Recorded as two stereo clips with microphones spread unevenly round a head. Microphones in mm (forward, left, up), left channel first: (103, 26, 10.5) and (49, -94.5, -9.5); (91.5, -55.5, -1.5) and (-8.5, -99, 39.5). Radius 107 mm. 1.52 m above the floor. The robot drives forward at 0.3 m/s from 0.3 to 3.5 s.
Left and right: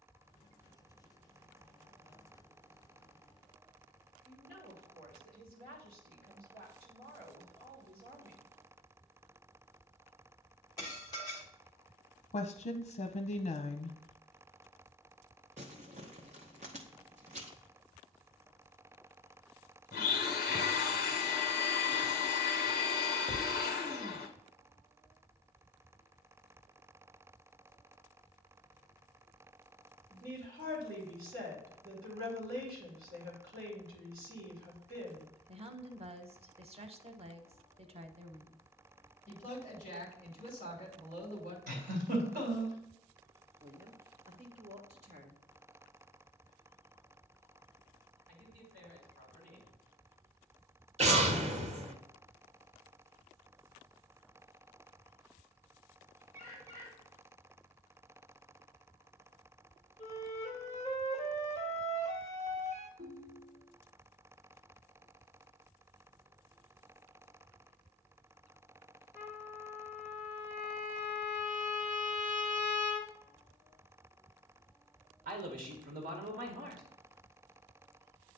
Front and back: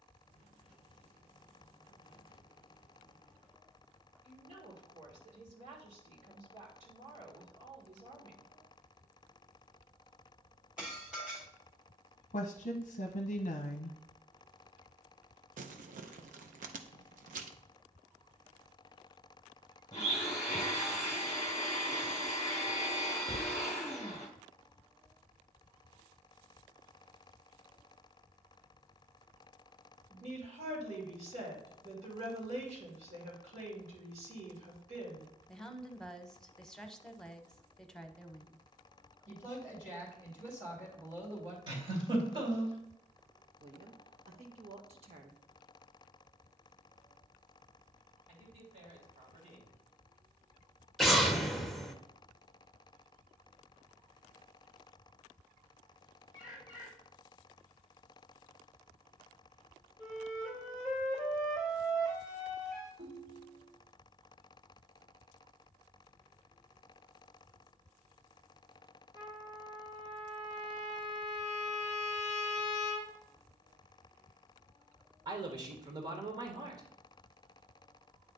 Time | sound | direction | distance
4.2 | a woman speaking | 155° right | 2.0 m
10.8 | dishes clattering | 130° left | 1.2 m
12.3 | a woman speaking | 40° left | 0.6 m
15.6 | crumpling | 170° right | 0.5 m
19.9 | a blender | 95° left | 0.9 m
23.3 | a thud | 70° left | 1.0 m
30.1 | a woman speaking | 155° right | 2.5 m
35.5 | a woman speaking | 70° right | 1.0 m
39.3 | a woman speaking | 125° left | 2.0 m
41.7 | a giggle | 150° right | 2.5 m
43.6 | a woman speaking | 175° right | 0.9 m
48.3 | a man speaking | 160° right | 3 m
51.0 | an explosion | 85° right | 1.0 m
56.3 | a bird | 150° left | 2.5 m
60.0 | a flute | 130° left | 2 m
63.0 | a ringtone | 155° right | 1.6 m
69.2 | a trumpet | 155° left | 1.6 m
75.2 | a man speaking | 125° right | 1.1 m